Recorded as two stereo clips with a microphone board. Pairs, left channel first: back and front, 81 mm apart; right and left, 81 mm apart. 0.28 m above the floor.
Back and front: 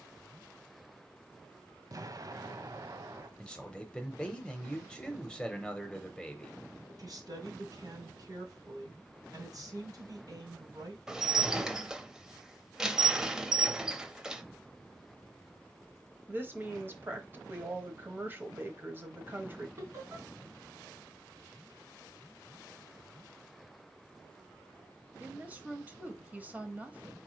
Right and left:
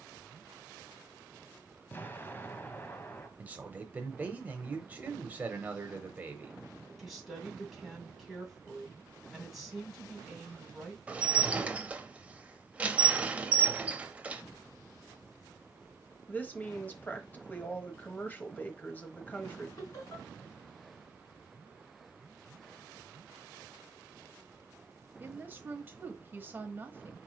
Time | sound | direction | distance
1.9 | an explosion | 30° right | 0.7 m
3.4 | a man speaking | 120° left | 1.0 m
7.0 | a woman speaking | 5° left | 2.5 m
11.1 | dishes clattering | 65° left | 0.7 m
16.3 | a woman speaking | 40° right | 1.1 m
19.8 | laughter | 50° right | 3.5 m
25.2 | a woman speaking | 50° left | 1.1 m